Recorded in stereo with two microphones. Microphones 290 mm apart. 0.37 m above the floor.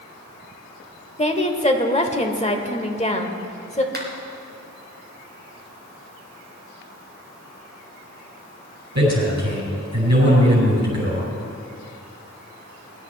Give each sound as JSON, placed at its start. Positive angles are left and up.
{"t": 1.2, "sound": "a woman speaking", "side_deg": 20, "distance_m": 1.1}
{"t": 3.9, "sound": "a finger snap", "side_deg": -35, "distance_m": 3.0}
{"t": 8.9, "sound": "a man speaking", "side_deg": -60, "distance_m": 5.0}